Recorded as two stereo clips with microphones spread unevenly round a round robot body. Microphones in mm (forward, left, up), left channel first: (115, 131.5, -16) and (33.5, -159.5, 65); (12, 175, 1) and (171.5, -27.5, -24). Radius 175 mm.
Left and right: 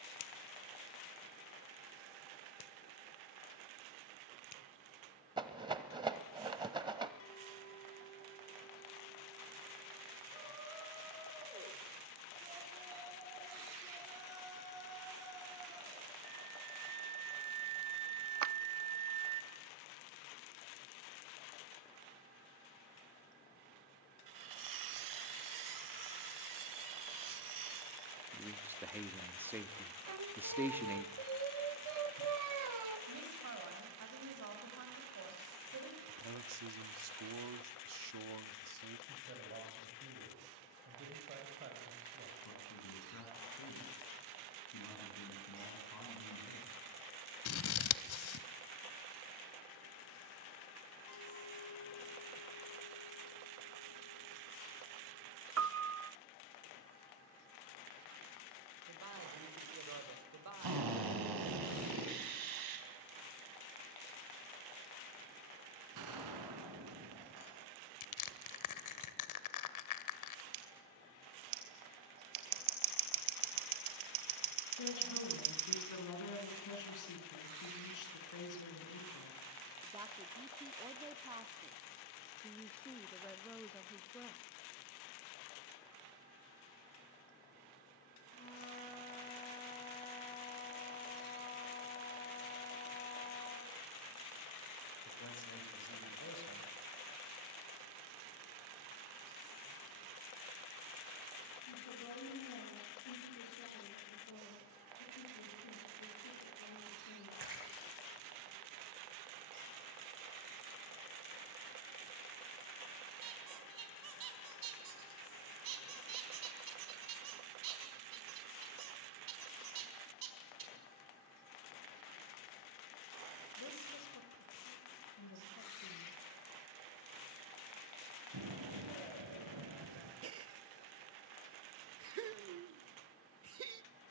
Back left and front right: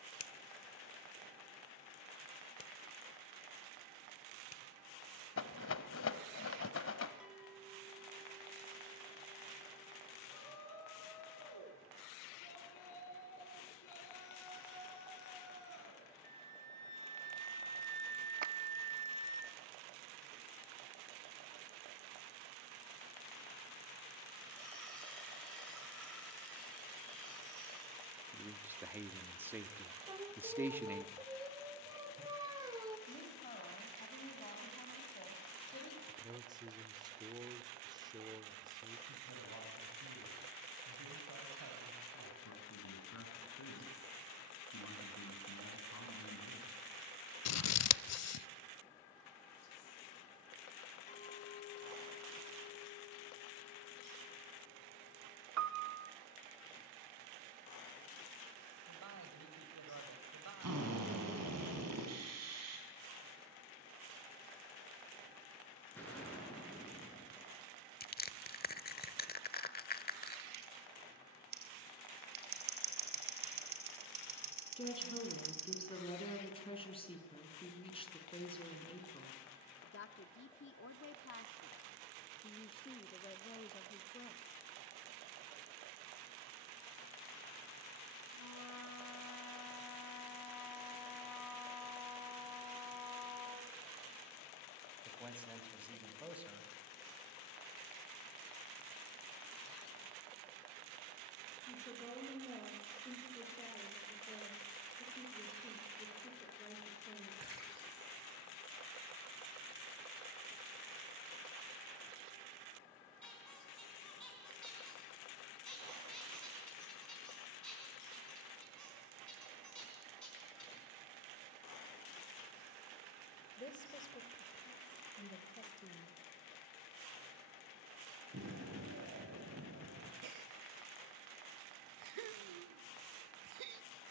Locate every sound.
0.2 s a finger snap: 95° left, 1.6 m
5.4 s a rattle: straight behind, 0.8 m
7.2 s a clink: 35° left, 2 m
10.3 s a shout: 170° left, 7.5 m
16.2 s a flute: 175° right, 1.3 m
18.4 s a clap: 65° right, 0.6 m
24.3 s cutlery clinking: 145° right, 1.2 m
28.3 s a man speaking: 5° left, 1.1 m
30.1 s singing: 120° right, 1.3 m
33.1 s a woman speaking: 160° right, 4 m
36.1 s a man speaking: 125° right, 1.0 m
39.1 s a man speaking: 55° right, 4 m
42.4 s a man speaking: 110° left, 5 m
47.5 s scissors: 130° left, 0.6 m
51.1 s a clink: 65° left, 2.5 m
55.6 s a piano: 55° right, 0.7 m
58.9 s a man speaking: 75° right, 3 m
60.6 s a drill: 95° right, 5 m
66.0 s a gunshot: 145° right, 4.5 m
68.0 s crushing: 75° left, 1.7 m
70.5 s scissors: 110° right, 3.5 m
74.8 s a woman speaking: 60° left, 6.5 m
79.8 s a woman speaking: 165° left, 0.7 m
82.4 s a woman speaking: 85° left, 0.6 m
88.3 s a flute: 140° left, 3 m
95.0 s a man speaking: 30° left, 4.5 m
101.7 s a woman speaking: 50° left, 9 m
107.4 s a splash: 105° right, 8.5 m
113.2 s a squeak: 145° right, 4 m
123.6 s a woman speaking: 65° left, 2.5 m
128.3 s an explosion: 105° right, 3 m
130.2 s a gasp: 65° right, 0.8 m